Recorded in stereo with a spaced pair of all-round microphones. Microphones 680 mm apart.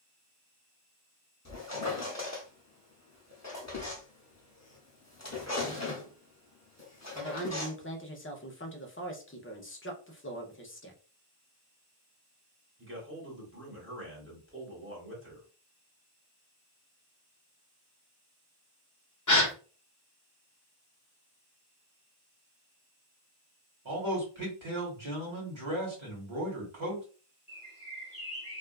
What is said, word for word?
The undine planted herself in front of the forest keeper and struck the floor with her stick. He got hold of the broom in her hand and pulled along with her. All those pigtailed gentlemen dressed in embroidered coats?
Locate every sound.
1.4 s a squeak: 25° left (ahead or behind), 0.7 m
7.2 s a woman speaking: 20° left (ahead or behind), 0.5 m
12.8 s a man speaking: 20° right (ahead or behind), 1.3 m
19.3 s a gasp: 30° left (ahead or behind), 0.6 m
23.9 s a man speaking: 45° right (ahead or behind), 1.4 m
27.5 s a bird: 20° left (ahead or behind), 0.6 m